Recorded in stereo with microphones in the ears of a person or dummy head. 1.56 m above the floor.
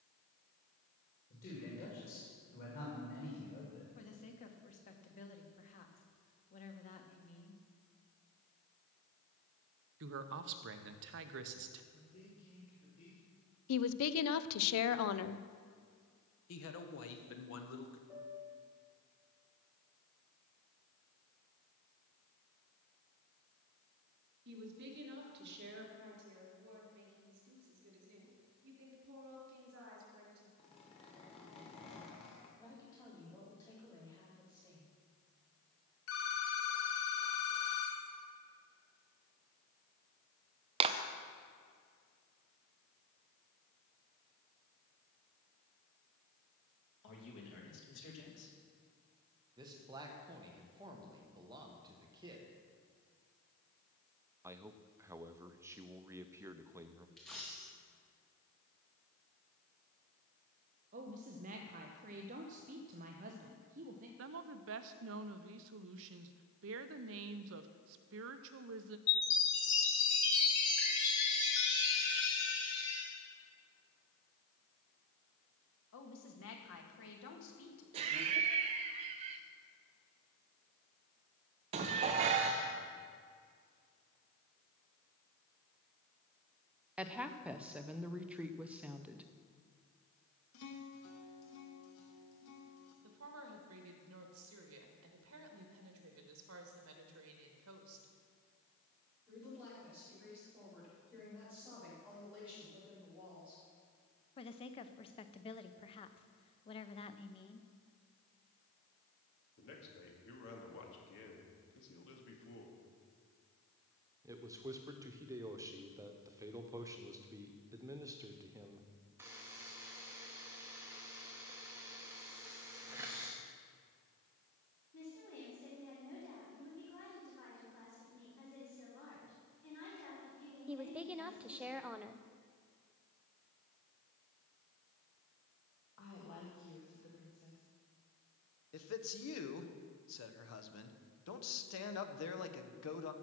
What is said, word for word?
Dude, and that's just what not anything but the For the sake of respectability, perhaps, whatever that may mean. To her offspring, the tigress is He was big enough to share honor. He had a wife and one little girl. He was big enough to share criteria for making Scoops as good as new. You think poor old King's eyes were ready to... But I can tell you what will take away half its sting. Are you in earnest, Mister Jenks? This black pony had formerly belonged to the kid. I hope, however, she won't reappear to claim her. Oh, Missus Magpie, pray don't speak to my husband. He will think... Some of the best known of these solutions bear the names of spiritualism... Oh, Missus Magpie, pray don't speak to... At half past seven, the retreat was sounded. The former had raided North Syria and apparently penetrated as far as the Mediterranean coast. Through the blackness, he raced forward, hearing that sobbing ululation within the walls. For the sake of respectability, perhaps, whatever that may mean. The next day, he ran the watch again, concealed as before. It was whispered to Hideyoshi that the fatal potion was to be administered to him. Mister Williams said he had no doubt he would be glad to divide your class with me, as it is so large, and I doubt if giving He was big enough to share honor. I like you, said the princess. If it's you, said her husband, don't stand up there like a goat on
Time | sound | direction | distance
1.3 | a man speaking | 50° left (ahead or behind) | 3 m
4.0 | a woman speaking | 40° left (ahead or behind) | 1.3 m
10.0 | a man speaking | 65° right (ahead or behind) | 0.7 m
11.9 | a man speaking | 80° left | 5 m
13.7 | a woman speaking | 80° left | 0.5 m
16.5 | a man speaking | 75° left (ahead or behind) | 1.2 m
18.1 | a piano | 15° right (ahead or behind) | 1.6 m
24.4 | a woman speaking | 55° right (ahead or behind) | 2 m
25.9 | a woman speaking | 70° right (ahead or behind) | 4 m
30.6 | a zipper | 30° left (ahead or behind) | 1.7 m
32.6 | a woman speaking | 20° left (ahead or behind) | 3.5 m
36.1 | a phone ringing | 70° left (ahead or behind) | 1.8 m
40.8 | a clap | 30° right (ahead or behind) | 0.5 m
47.0 | a man speaking | 70° left (ahead or behind) | 2.5 m
49.6 | a man speaking | 25° right (ahead or behind) | 1.3 m
54.4 | a man speaking | 10° right (ahead or behind) | 0.5 m
57.2 | a dropped coin | centre (ahead or behind) | 0.9 m
60.9 | a woman speaking | 45° right (ahead or behind) | 0.7 m
64.2 | a woman speaking | 70° right (ahead or behind) | 0.7 m
69.1 | a chime | 70° left (ahead or behind) | 4 m
75.9 | a woman speaking | 70° left (ahead or behind) | 1.7 m
77.9 | laughter | 30° right (ahead or behind) | 0.5 m
81.7 | dishes clattering | 30° right (ahead or behind) | 0.6 m
87.0 | a woman speaking | 5° right (ahead or behind) | 0.7 m
90.5 | a guitar | 65° left (ahead or behind) | 1.5 m
93.0 | a woman speaking | 75° right (ahead or behind) | 1.6 m
99.3 | a woman speaking | 5° right (ahead or behind) | 4.5 m
104.4 | a woman speaking | 30° left (ahead or behind) | 0.6 m
109.6 | a man speaking | 65° left (ahead or behind) | 2 m
114.2 | a man speaking | 15° right (ahead or behind) | 0.9 m
119.2 | a buzzer | 15° right (ahead or behind) | 1.1 m
124.9 | a woman speaking | 65° left (ahead or behind) | 4 m
130.7 | a woman speaking | 5° right (ahead or behind) | 0.5 m
136.0 | a woman speaking | 60° left (ahead or behind) | 1.8 m
138.7 | a man speaking | 80° left | 1.0 m